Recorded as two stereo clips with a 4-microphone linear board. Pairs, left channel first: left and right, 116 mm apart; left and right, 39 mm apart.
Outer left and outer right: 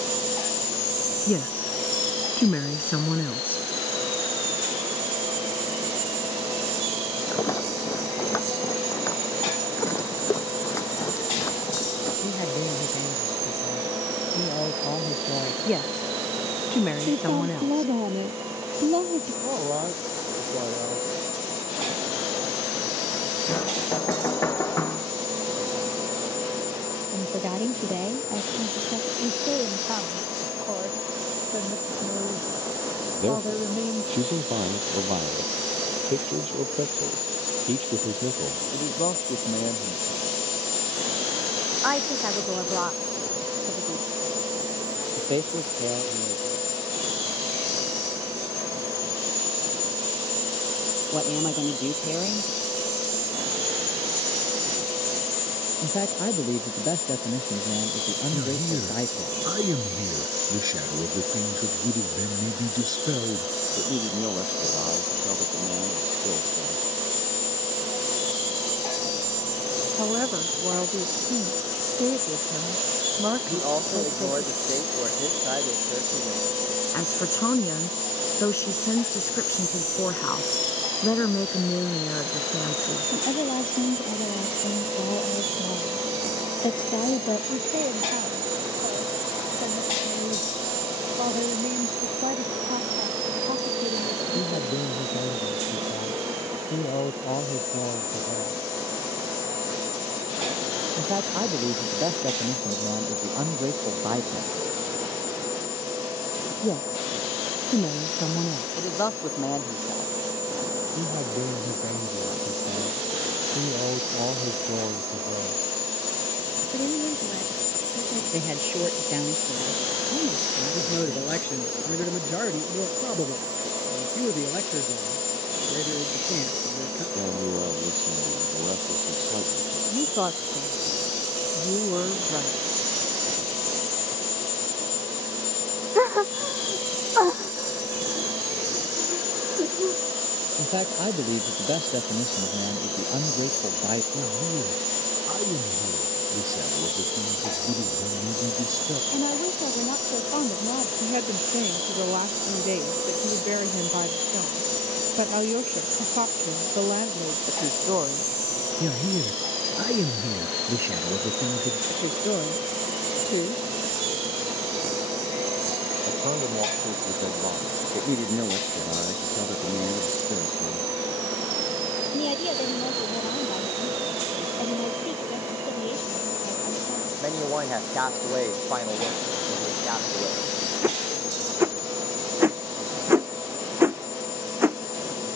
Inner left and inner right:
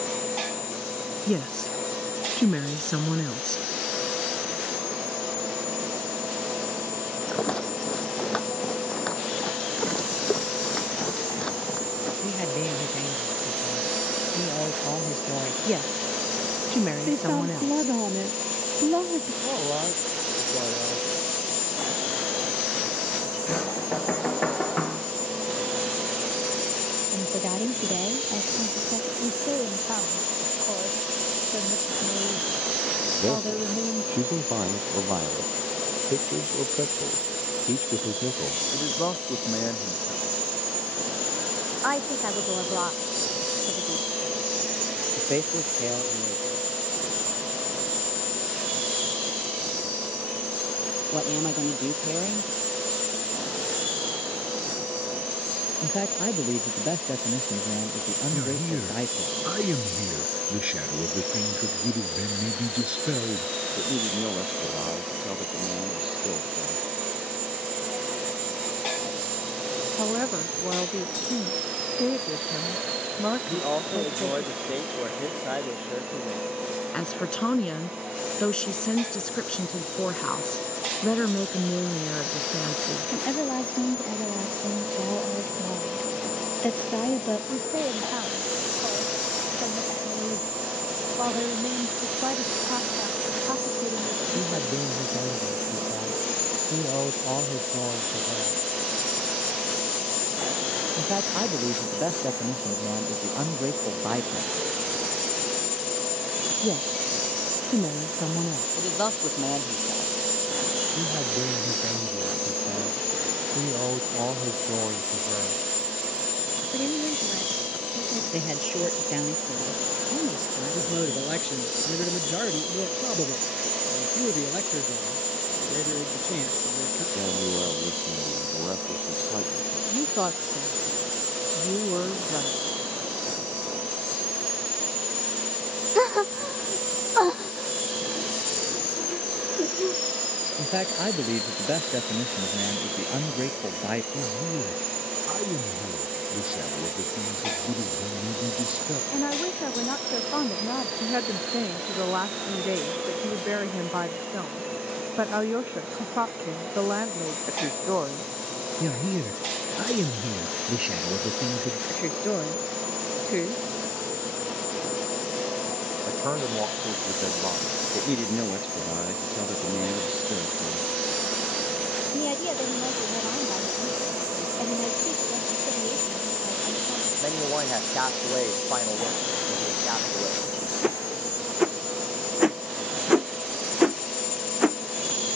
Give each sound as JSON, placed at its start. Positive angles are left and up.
{"t": 1.3, "sound": "a woman speaking", "side_deg": 20}
{"t": 7.2, "sound": "a rattle", "side_deg": 25}
{"t": 12.2, "sound": "a man speaking", "side_deg": 30}
{"t": 15.7, "sound": "a woman speaking", "side_deg": 10}
{"t": 17.1, "sound": "a woman speaking", "side_deg": -55}
{"t": 19.4, "sound": "a man speaking", "side_deg": -35}
{"t": 23.5, "sound": "knocking", "side_deg": 25}
{"t": 27.1, "sound": "a woman speaking", "side_deg": -20}
{"t": 29.2, "sound": "a woman speaking", "side_deg": -15}
{"t": 33.2, "sound": "a man speaking", "side_deg": -65}
{"t": 38.7, "sound": "a man speaking", "side_deg": 65}
{"t": 41.8, "sound": "a woman speaking", "side_deg": -10}
{"t": 45.2, "sound": "a man speaking", "side_deg": -50}
{"t": 51.1, "sound": "a woman speaking", "side_deg": 0}
{"t": 55.8, "sound": "a man speaking", "side_deg": 25}
{"t": 58.3, "sound": "a man speaking", "side_deg": -35}
{"t": 63.8, "sound": "a man speaking", "side_deg": -15}
{"t": 70.0, "sound": "a woman speaking", "side_deg": -25}
{"t": 73.5, "sound": "a man speaking", "side_deg": -20}
{"t": 76.9, "sound": "a woman speaking", "side_deg": 25}
{"t": 83.1, "sound": "a woman speaking", "side_deg": 40}
{"t": 87.5, "sound": "a woman speaking", "side_deg": -80}
{"t": 94.3, "sound": "a man speaking", "side_deg": 65}
{"t": 101.0, "sound": "a man speaking", "side_deg": -35}
{"t": 106.6, "sound": "a woman speaking", "side_deg": 25}
{"t": 108.8, "sound": "a man speaking", "side_deg": 25}
{"t": 111.0, "sound": "a man speaking", "side_deg": -75}
{"t": 116.7, "sound": "a woman speaking", "side_deg": 25}
{"t": 118.3, "sound": "a woman speaking", "side_deg": -15}
{"t": 120.7, "sound": "a man speaking", "side_deg": 15}
{"t": 127.2, "sound": "a man speaking", "side_deg": -55}
{"t": 129.9, "sound": "a woman speaking", "side_deg": -15}
{"t": 135.9, "sound": "a gasp", "side_deg": -20}
{"t": 140.6, "sound": "a man speaking", "side_deg": -45}
{"t": 144.1, "sound": "a man speaking", "side_deg": -30}
{"t": 149.1, "sound": "a woman speaking", "side_deg": 65}
{"t": 151.0, "sound": "a woman speaking", "side_deg": -85}
{"t": 157.5, "sound": "a woman speaking", "side_deg": -50}
{"t": 158.8, "sound": "a man speaking", "side_deg": -25}
{"t": 161.9, "sound": "a woman speaking", "side_deg": 45}
{"t": 166.1, "sound": "a man speaking", "side_deg": -75}
{"t": 167.9, "sound": "a man speaking", "side_deg": -30}
{"t": 172.1, "sound": "a woman speaking", "side_deg": 55}
{"t": 177.2, "sound": "a man speaking", "side_deg": -15}
{"t": 180.8, "sound": "a whoosh", "side_deg": -20}